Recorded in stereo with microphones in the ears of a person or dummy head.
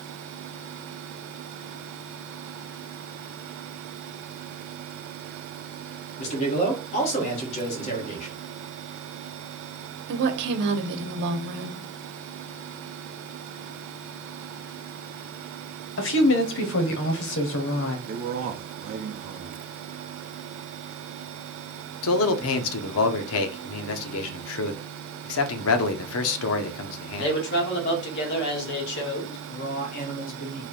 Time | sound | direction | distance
6.2 | a man speaking | 40° left (ahead or behind) | 1.5 m
10.1 | a woman speaking | 65° right (ahead or behind) | 0.9 m
16.0 | a woman speaking | 60° left (ahead or behind) | 0.9 m
18.1 | a man speaking | 40° right (ahead or behind) | 0.6 m
22.0 | a man speaking | 75° left (ahead or behind) | 0.6 m
27.1 | a man speaking | 65° left (ahead or behind) | 1.7 m
29.5 | a man speaking | 50° left (ahead or behind) | 1.6 m